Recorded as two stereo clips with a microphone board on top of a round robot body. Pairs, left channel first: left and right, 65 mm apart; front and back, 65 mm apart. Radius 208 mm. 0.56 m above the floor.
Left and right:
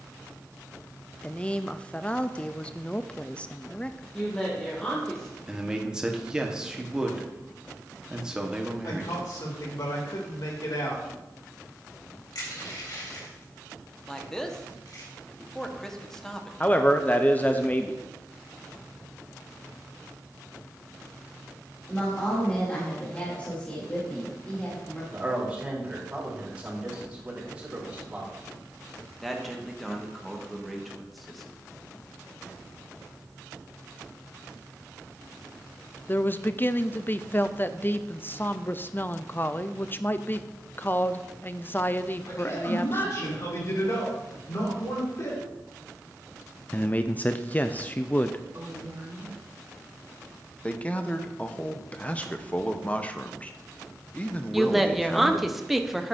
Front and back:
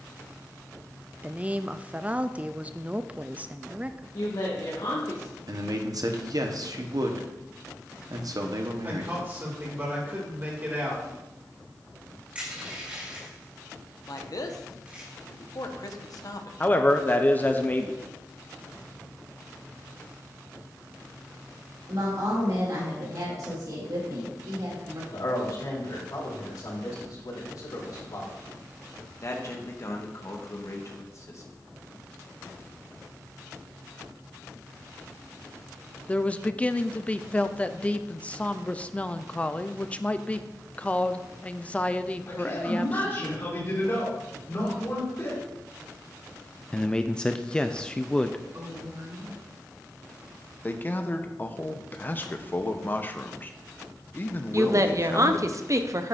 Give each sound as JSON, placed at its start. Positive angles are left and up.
{"t": 1.2, "sound": "a woman speaking", "azimuth_deg": 140, "distance_m": 0.6}
{"t": 4.1, "sound": "a woman speaking", "azimuth_deg": 20, "distance_m": 2.0}
{"t": 5.5, "sound": "a man speaking", "azimuth_deg": -165, "distance_m": 1.3}
{"t": 8.8, "sound": "a man speaking", "azimuth_deg": 120, "distance_m": 2.5}
{"t": 12.3, "sound": "crushing", "azimuth_deg": 105, "distance_m": 3.5}
{"t": 14.1, "sound": "a man speaking", "azimuth_deg": 10, "distance_m": 1.3}
{"t": 16.6, "sound": "a man speaking", "azimuth_deg": 40, "distance_m": 0.9}
{"t": 21.9, "sound": "a woman speaking", "azimuth_deg": 160, "distance_m": 2.5}
{"t": 25.1, "sound": "a man speaking", "azimuth_deg": -15, "distance_m": 4.5}
{"t": 29.2, "sound": "a man speaking", "azimuth_deg": 0, "distance_m": 1.4}
{"t": 36.1, "sound": "a man speaking", "azimuth_deg": 55, "distance_m": 0.7}
{"t": 42.3, "sound": "a man speaking", "azimuth_deg": 55, "distance_m": 4.0}
{"t": 46.7, "sound": "a man speaking", "azimuth_deg": 60, "distance_m": 0.7}
{"t": 48.5, "sound": "a woman speaking", "azimuth_deg": -140, "distance_m": 3.0}
{"t": 50.6, "sound": "a man speaking", "azimuth_deg": 35, "distance_m": 1.0}
{"t": 54.5, "sound": "a woman speaking", "azimuth_deg": -175, "distance_m": 1.0}